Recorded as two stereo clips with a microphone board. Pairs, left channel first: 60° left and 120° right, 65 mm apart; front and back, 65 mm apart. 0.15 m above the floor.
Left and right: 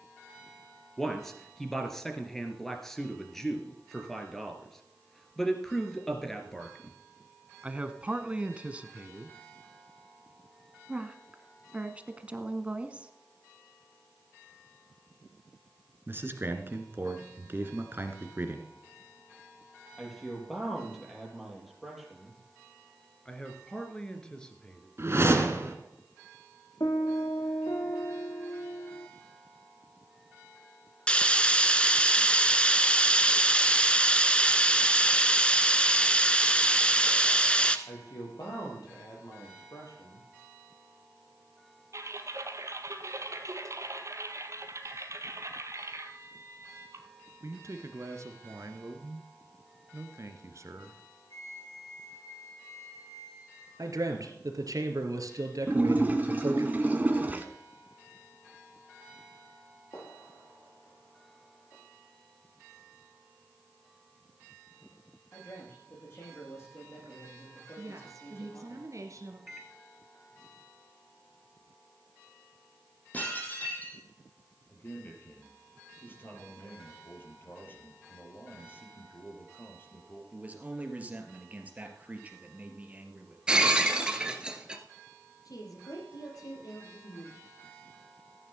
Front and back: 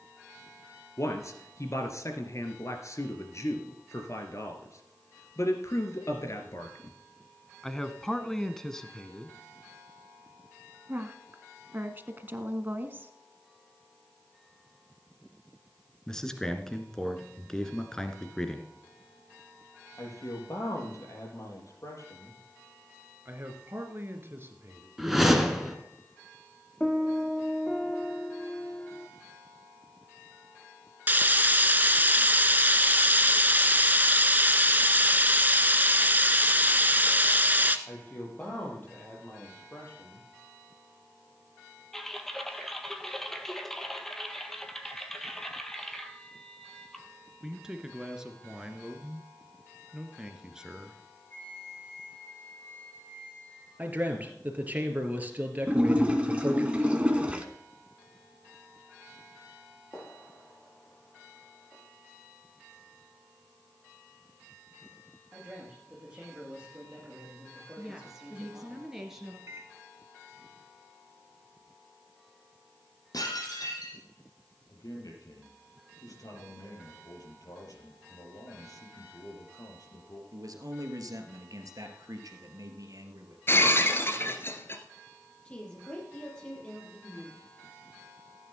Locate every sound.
1.0 s a man speaking: 25° right, 2.5 m
7.6 s a man speaking: 70° right, 1.2 m
10.9 s a woman speaking: 170° right, 1.1 m
16.1 s a man speaking: 75° right, 2 m
20.0 s a man speaking: 30° right, 5 m
23.2 s a man speaking: 135° left, 2 m
25.0 s a whoosh: 95° right, 2 m
26.8 s a piano: 80° left, 1.2 m
31.1 s frying: 125° left, 0.9 m
37.9 s a man speaking: 60° left, 5 m
41.9 s typing on a keyboard: 85° right, 1.4 m
47.4 s a man speaking: 100° right, 1.9 m
51.3 s a flute: 55° left, 3.5 m
53.8 s a man speaking: 120° right, 3 m
55.7 s a splash: 135° right, 1.5 m
59.9 s a gunshot: 55° left, 8 m
65.3 s a man speaking: 105° left, 8 m
67.8 s a woman speaking: 95° right, 2.5 m
69.5 s a microwave: 155° left, 2 m
73.1 s dishes clattering: 5° right, 4.5 m
74.7 s a man speaking: 5° left, 4.5 m
80.3 s a man speaking: 175° left, 2.5 m
83.5 s breaking glass: 45° right, 1.5 m
85.5 s a woman speaking: 75° left, 5.5 m